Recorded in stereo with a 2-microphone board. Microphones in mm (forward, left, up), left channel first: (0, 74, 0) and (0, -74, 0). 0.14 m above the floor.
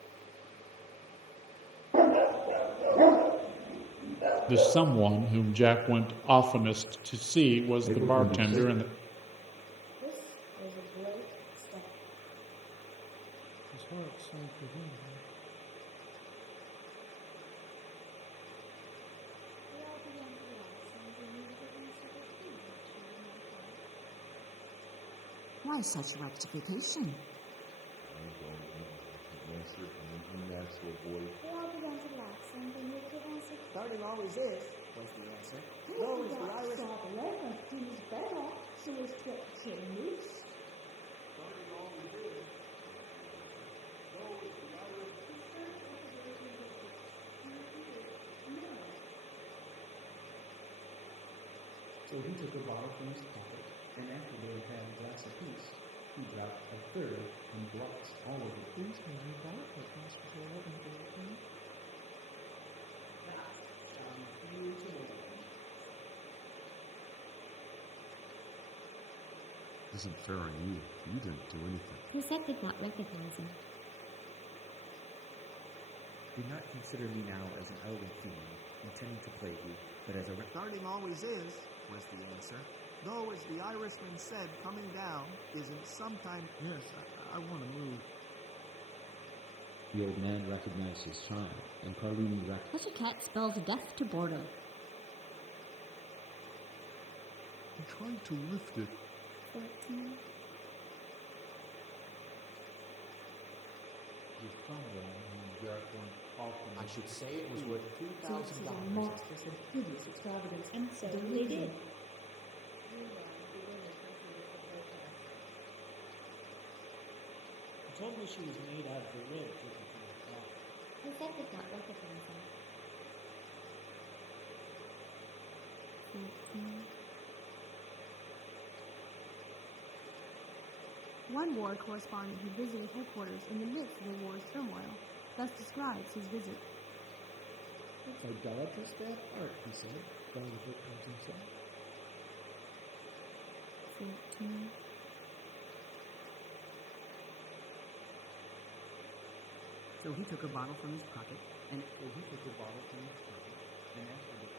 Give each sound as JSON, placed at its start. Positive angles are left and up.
{"t": 1.9, "sound": "a dog barking", "side_deg": -55, "distance_m": 4.5}
{"t": 4.5, "sound": "a man speaking", "side_deg": -5, "distance_m": 3.0}
{"t": 7.8, "sound": "a man speaking", "side_deg": -40, "distance_m": 5.5}
{"t": 10.0, "sound": "a woman speaking", "side_deg": -60, "distance_m": 7.5}
{"t": 13.7, "sound": "a man speaking", "side_deg": 50, "distance_m": 2.0}
{"t": 19.7, "sound": "a woman speaking", "side_deg": -35, "distance_m": 4.0}
{"t": 25.6, "sound": "a woman speaking", "side_deg": 25, "distance_m": 1.3}
{"t": 28.0, "sound": "a man speaking", "side_deg": 25, "distance_m": 6.0}
{"t": 31.4, "sound": "a woman speaking", "side_deg": -15, "distance_m": 4.5}
{"t": 33.7, "sound": "a man speaking", "side_deg": -20, "distance_m": 4.0}
{"t": 35.9, "sound": "a woman speaking", "side_deg": -20, "distance_m": 5.0}
{"t": 41.4, "sound": "a man speaking", "side_deg": -15, "distance_m": 6.5}
{"t": 45.3, "sound": "a woman speaking", "side_deg": 80, "distance_m": 8.0}
{"t": 52.1, "sound": "a man speaking", "side_deg": -70, "distance_m": 6.0}
{"t": 58.8, "sound": "a woman speaking", "side_deg": -30, "distance_m": 3.5}
{"t": 63.2, "sound": "a woman speaking", "side_deg": 75, "distance_m": 10.0}
{"t": 69.9, "sound": "a man speaking", "side_deg": 25, "distance_m": 1.8}
{"t": 72.1, "sound": "a woman speaking", "side_deg": 40, "distance_m": 1.9}
{"t": 76.3, "sound": "a man speaking", "side_deg": -20, "distance_m": 3.0}
{"t": 80.5, "sound": "a man speaking", "side_deg": -20, "distance_m": 1.1}
{"t": 86.6, "sound": "a man speaking", "side_deg": 30, "distance_m": 1.3}
{"t": 89.9, "sound": "a man speaking", "side_deg": -35, "distance_m": 2.0}
{"t": 92.7, "sound": "a woman speaking", "side_deg": -35, "distance_m": 1.3}
{"t": 97.8, "sound": "a man speaking", "side_deg": 0, "distance_m": 1.3}
{"t": 99.5, "sound": "a woman speaking", "side_deg": -20, "distance_m": 2.5}
{"t": 104.4, "sound": "a man speaking", "side_deg": 5, "distance_m": 4.0}
{"t": 106.8, "sound": "a man speaking", "side_deg": 0, "distance_m": 6.5}
{"t": 108.2, "sound": "a woman speaking", "side_deg": 60, "distance_m": 6.0}
{"t": 110.7, "sound": "a woman speaking", "side_deg": -50, "distance_m": 4.0}
{"t": 112.9, "sound": "a woman speaking", "side_deg": -75, "distance_m": 4.5}
{"t": 117.9, "sound": "a man speaking", "side_deg": 40, "distance_m": 5.0}
{"t": 121.0, "sound": "a woman speaking", "side_deg": 5, "distance_m": 6.0}
{"t": 126.0, "sound": "a woman speaking", "side_deg": 10, "distance_m": 1.7}
{"t": 131.3, "sound": "a woman speaking", "side_deg": 20, "distance_m": 1.1}
{"t": 138.1, "sound": "a man speaking", "side_deg": -55, "distance_m": 3.0}
{"t": 143.9, "sound": "a woman speaking", "side_deg": -35, "distance_m": 1.3}
{"t": 150.0, "sound": "a man speaking", "side_deg": 15, "distance_m": 1.2}
{"t": 151.9, "sound": "a man speaking", "side_deg": -10, "distance_m": 3.0}